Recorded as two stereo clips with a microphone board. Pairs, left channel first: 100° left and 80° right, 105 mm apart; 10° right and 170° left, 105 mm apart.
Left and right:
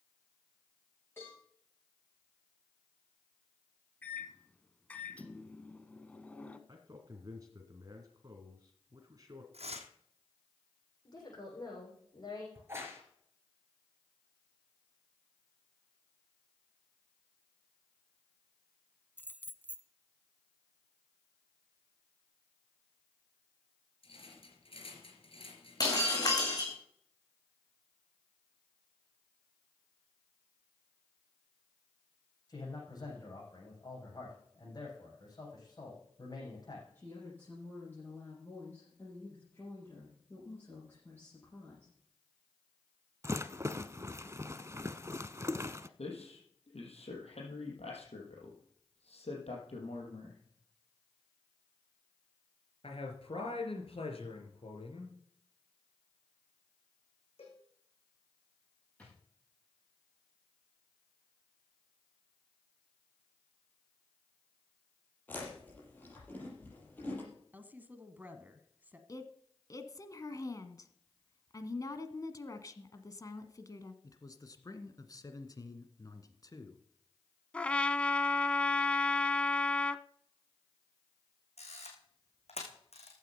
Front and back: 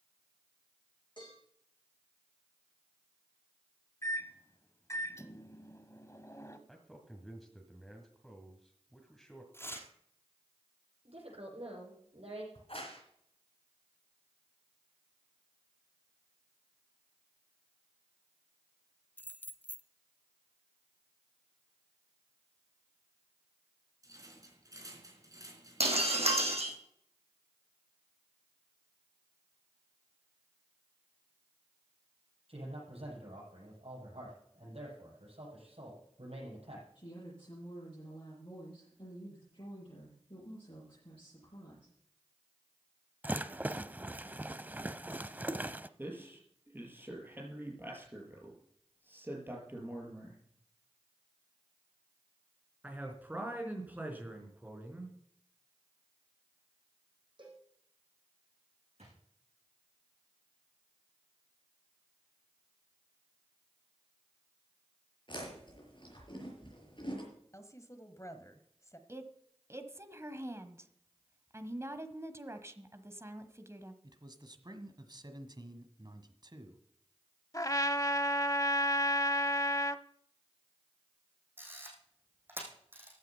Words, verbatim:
I felt convinced that the man's clothes, which were short, Difficult, no. Very. She had not presented her offering with all her heart, and therefore, her selfish soul remaining intact. She uttered some words in a loud voice, and the youth joined her, who also expressed surprise. "This is Sir Henry Baskerville," said Doctor Mortimer. "I have pride and pleasure in quoting." Elsie's little brother said, It, it's in her hand. And he nodded in the direction of the silent figure down. It was the spring of seventeen ninety-two.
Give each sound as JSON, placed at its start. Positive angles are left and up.
{"t": 1.2, "sound": "a cowbell", "azimuth_deg": 35, "distance_m": 8.0}
{"t": 4.0, "sound": "a microwave", "azimuth_deg": 35, "distance_m": 1.1}
{"t": 6.7, "sound": "a man speaking", "azimuth_deg": -100, "distance_m": 1.8}
{"t": 9.5, "sound": "tearing paper", "azimuth_deg": -80, "distance_m": 2.5}
{"t": 11.1, "sound": "a woman speaking", "azimuth_deg": 150, "distance_m": 8.0}
{"t": 12.6, "sound": "a crack", "azimuth_deg": -15, "distance_m": 3.5}
{"t": 19.2, "sound": "keys jangling", "azimuth_deg": 50, "distance_m": 1.0}
{"t": 24.0, "sound": "a rattle", "azimuth_deg": 115, "distance_m": 3.5}
{"t": 25.8, "sound": "breaking glass", "azimuth_deg": 155, "distance_m": 3.5}
{"t": 32.5, "sound": "a man speaking", "azimuth_deg": 150, "distance_m": 8.5}
{"t": 37.0, "sound": "a woman speaking", "azimuth_deg": 30, "distance_m": 8.0}
{"t": 43.2, "sound": "a rattle", "azimuth_deg": -120, "distance_m": 0.6}
{"t": 46.0, "sound": "a man speaking", "azimuth_deg": 100, "distance_m": 5.5}
{"t": 52.8, "sound": "a man speaking", "azimuth_deg": 95, "distance_m": 3.5}
{"t": 57.4, "sound": "a cowbell", "azimuth_deg": 130, "distance_m": 5.0}
{"t": 59.0, "sound": "a drawer", "azimuth_deg": 180, "distance_m": 6.5}
{"t": 65.3, "sound": "chewing", "azimuth_deg": 30, "distance_m": 5.5}
{"t": 67.5, "sound": "a woman speaking", "azimuth_deg": -25, "distance_m": 1.4}
{"t": 69.1, "sound": "a woman speaking", "azimuth_deg": 125, "distance_m": 1.3}
{"t": 74.0, "sound": "a man speaking", "azimuth_deg": 140, "distance_m": 1.6}
{"t": 77.5, "sound": "a trumpet", "azimuth_deg": 30, "distance_m": 0.5}
{"t": 81.6, "sound": "a camera shutter", "azimuth_deg": 100, "distance_m": 4.0}